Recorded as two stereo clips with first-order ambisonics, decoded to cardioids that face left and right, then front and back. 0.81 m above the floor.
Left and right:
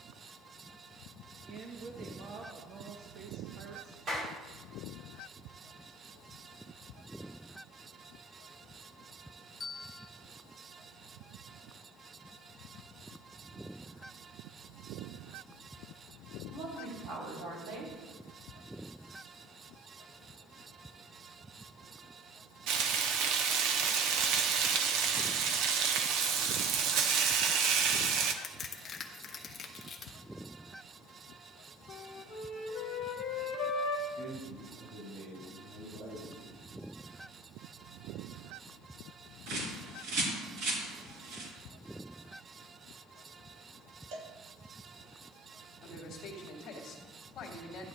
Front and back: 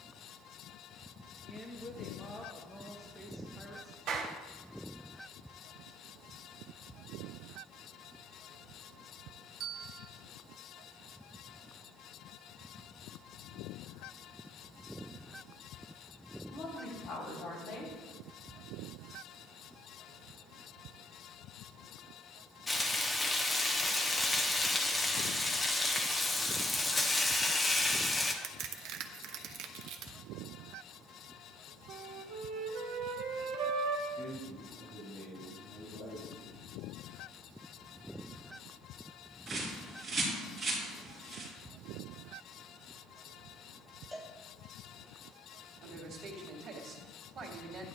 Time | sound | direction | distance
1.5 | a woman speaking | 85° right | 1.0 m
4.1 | a clap | 150° right | 1.7 m
9.6 | a bell | 150° left | 0.8 m
16.5 | a woman speaking | 55° right | 3.5 m
22.7 | frying | 80° right | 0.8 m
28.4 | a crack | 150° left | 0.8 m
31.9 | a flute | 150° left | 1.4 m
34.1 | a man speaking | 130° right | 5.5 m
39.5 | a bird | 110° right | 3.5 m
44.1 | a cowbell | 90° right | 1.2 m
45.8 | a man speaking | 140° left | 2.0 m